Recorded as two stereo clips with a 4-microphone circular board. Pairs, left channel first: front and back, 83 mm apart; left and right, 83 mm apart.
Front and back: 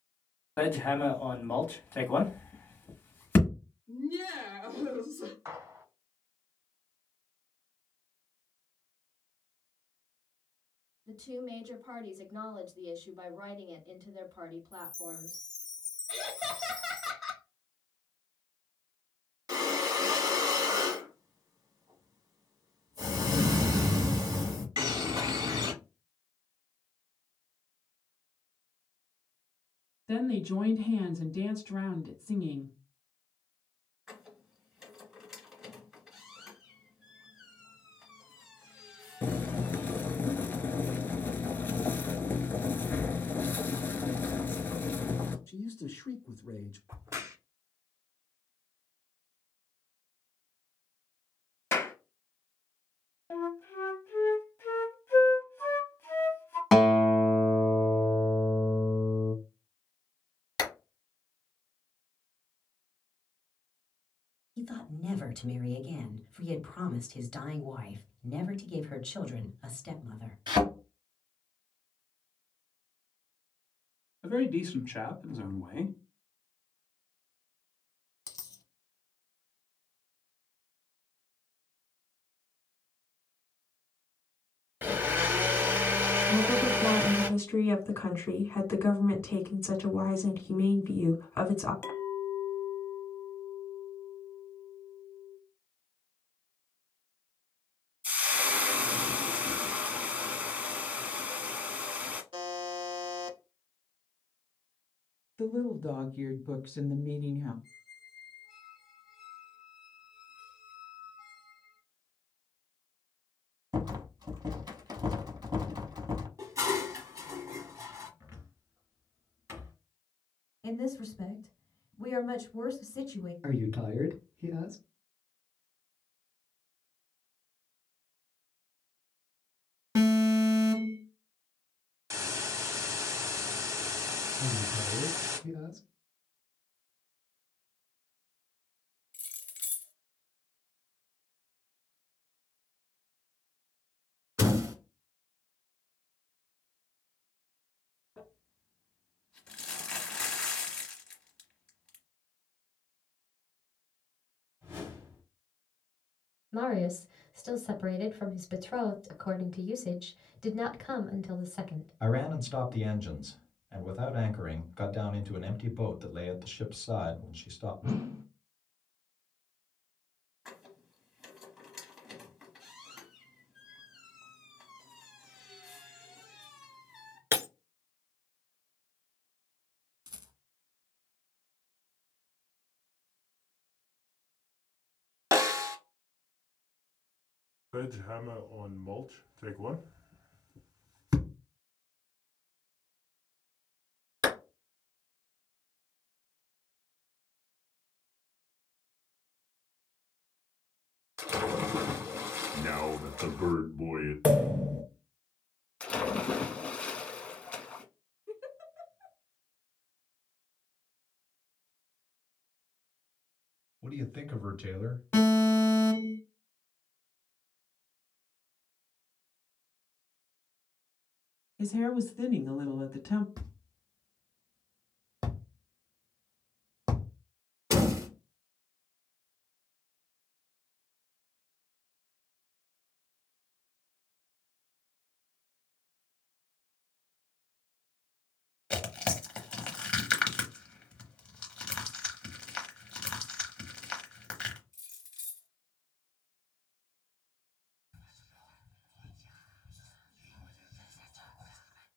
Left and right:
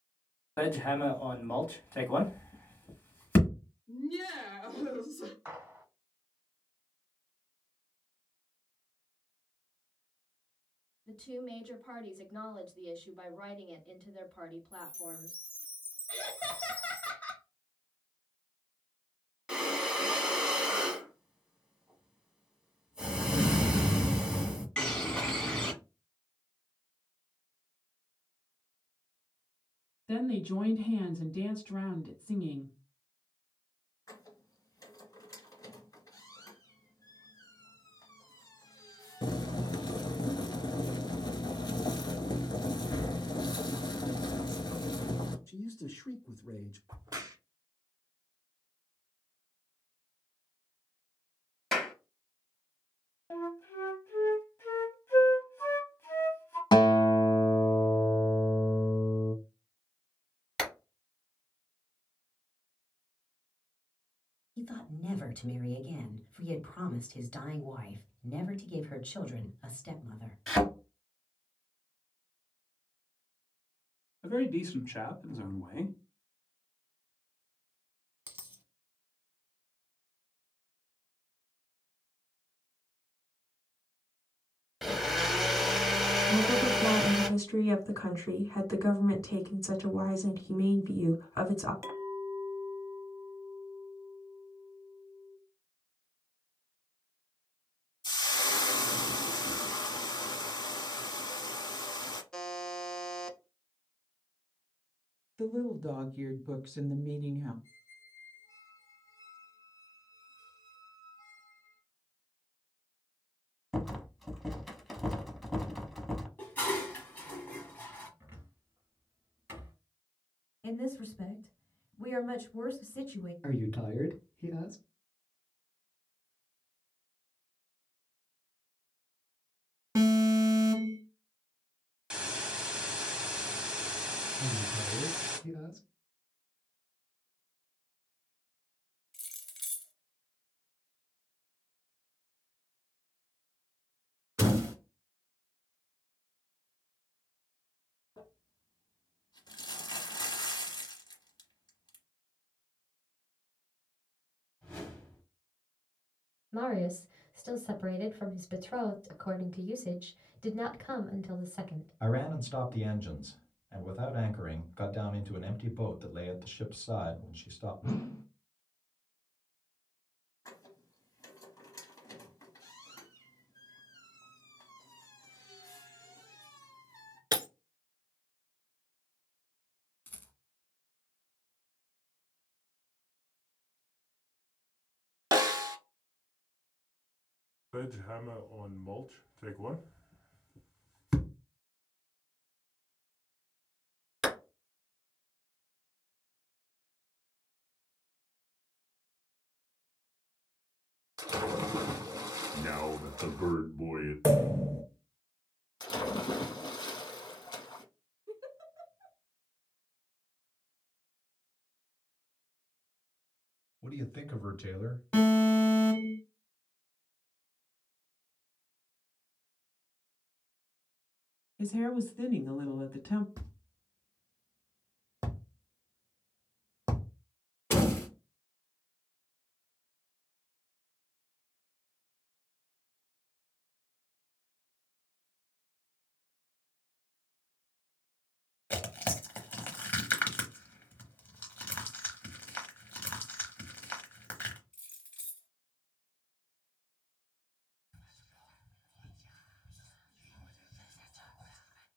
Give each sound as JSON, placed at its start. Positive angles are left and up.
{"t": 0.6, "sound": "hammering", "azimuth_deg": 45, "distance_m": 1.1}
{"t": 3.9, "sound": "laughter", "azimuth_deg": 175, "distance_m": 1.7}
{"t": 5.5, "sound": "a gunshot", "azimuth_deg": -150, "distance_m": 2.0}
{"t": 11.1, "sound": "a woman speaking", "azimuth_deg": 170, "distance_m": 1.4}
{"t": 14.7, "sound": "a chime", "azimuth_deg": 25, "distance_m": 1.3}
{"t": 16.1, "sound": "laughter", "azimuth_deg": 100, "distance_m": 1.0}
{"t": 19.5, "sound": "breathing", "azimuth_deg": -165, "distance_m": 1.0}
{"t": 24.8, "sound": "a bird", "azimuth_deg": 170, "distance_m": 1.0}
{"t": 30.1, "sound": "a woman speaking", "azimuth_deg": 25, "distance_m": 1.5}
{"t": 34.1, "sound": "a squeak", "azimuth_deg": 95, "distance_m": 1.3}
{"t": 39.2, "sound": "boiling", "azimuth_deg": 65, "distance_m": 0.6}
{"t": 45.5, "sound": "a man speaking", "azimuth_deg": 45, "distance_m": 1.4}
{"t": 46.9, "sound": "a crack", "azimuth_deg": -130, "distance_m": 0.5}
{"t": 51.7, "sound": "a clap", "azimuth_deg": 10, "distance_m": 1.1}
{"t": 53.3, "sound": "a flute", "azimuth_deg": 45, "distance_m": 0.5}
{"t": 56.7, "sound": "a guitar", "azimuth_deg": 90, "distance_m": 0.6}
{"t": 60.6, "sound": "a clap", "azimuth_deg": 10, "distance_m": 1.4}
{"t": 64.6, "sound": "a woman speaking", "azimuth_deg": 65, "distance_m": 1.0}
{"t": 70.5, "sound": "a thud", "azimuth_deg": 180, "distance_m": 1.8}
{"t": 74.2, "sound": "a man speaking", "azimuth_deg": 55, "distance_m": 1.2}
{"t": 78.3, "sound": "a dropped coin", "azimuth_deg": -25, "distance_m": 0.8}
{"t": 84.8, "sound": "a blender", "azimuth_deg": -175, "distance_m": 0.6}
{"t": 86.3, "sound": "a woman speaking", "azimuth_deg": 50, "distance_m": 1.9}
{"t": 91.8, "sound": "a clink", "azimuth_deg": -45, "distance_m": 0.8}
{"t": 98.0, "sound": "frying", "azimuth_deg": 110, "distance_m": 0.7}
{"t": 102.3, "sound": "a buzzer", "azimuth_deg": 170, "distance_m": 0.5}
{"t": 105.4, "sound": "a woman speaking", "azimuth_deg": -20, "distance_m": 1.3}
{"t": 107.6, "sound": "a squeak", "azimuth_deg": 95, "distance_m": 0.9}
{"t": 113.7, "sound": "a rattle", "azimuth_deg": 180, "distance_m": 0.6}
{"t": 116.4, "sound": "dishes clattering", "azimuth_deg": 155, "distance_m": 1.1}
{"t": 118.2, "sound": "a cupboard door", "azimuth_deg": -145, "distance_m": 1.3}
{"t": 120.6, "sound": "a woman speaking", "azimuth_deg": 35, "distance_m": 1.7}
{"t": 123.4, "sound": "a man speaking", "azimuth_deg": 145, "distance_m": 1.8}
{"t": 129.9, "sound": "an alarm", "azimuth_deg": -140, "distance_m": 1.2}
{"t": 132.1, "sound": "a hiss", "azimuth_deg": -160, "distance_m": 0.9}
{"t": 134.4, "sound": "a man speaking", "azimuth_deg": 175, "distance_m": 2.0}
{"t": 139.1, "sound": "keys jangling", "azimuth_deg": 10, "distance_m": 0.6}
{"t": 144.4, "sound": "a door slam", "azimuth_deg": -135, "distance_m": 1.8}
{"t": 148.2, "sound": "crumpling", "azimuth_deg": 75, "distance_m": 1.4}
{"t": 154.6, "sound": "a whoosh", "azimuth_deg": 160, "distance_m": 1.6}
{"t": 156.5, "sound": "a woman speaking", "azimuth_deg": -105, "distance_m": 1.4}
{"t": 162.0, "sound": "a man speaking", "azimuth_deg": 90, "distance_m": 1.6}
{"t": 167.8, "sound": "a whoosh", "azimuth_deg": 135, "distance_m": 0.8}
{"t": 170.4, "sound": "a squeak", "azimuth_deg": 95, "distance_m": 1.0}
{"t": 177.3, "sound": "breaking glass", "azimuth_deg": -120, "distance_m": 0.7}
{"t": 180.1, "sound": "a rattle", "azimuth_deg": 155, "distance_m": 0.6}
{"t": 185.3, "sound": "a snare drum", "azimuth_deg": -130, "distance_m": 0.5}
{"t": 187.7, "sound": "hammering", "azimuth_deg": -175, "distance_m": 2.0}
{"t": 194.2, "sound": "a clap", "azimuth_deg": -175, "distance_m": 1.7}
{"t": 201.2, "sound": "a splash", "azimuth_deg": -130, "distance_m": 0.8}
{"t": 202.5, "sound": "a man speaking", "azimuth_deg": -130, "distance_m": 1.2}
{"t": 204.2, "sound": "a pop", "azimuth_deg": -120, "distance_m": 1.2}
{"t": 205.8, "sound": "a splash", "azimuth_deg": 75, "distance_m": 0.7}
{"t": 208.3, "sound": "a giggle", "azimuth_deg": -125, "distance_m": 0.7}
{"t": 213.8, "sound": "a man speaking", "azimuth_deg": 125, "distance_m": 1.7}
{"t": 215.1, "sound": "an alarm", "azimuth_deg": 35, "distance_m": 2.0}
{"t": 221.6, "sound": "a woman speaking", "azimuth_deg": 35, "distance_m": 1.3}
{"t": 223.4, "sound": "a thud", "azimuth_deg": -140, "distance_m": 1.0}
{"t": 227.7, "sound": "a door slam", "azimuth_deg": 150, "distance_m": 1.3}
{"t": 238.7, "sound": "tearing paper", "azimuth_deg": 65, "distance_m": 0.7}
{"t": 244.7, "sound": "keys jangling", "azimuth_deg": 160, "distance_m": 1.3}
{"t": 247.9, "sound": "whispering", "azimuth_deg": 180, "distance_m": 2.0}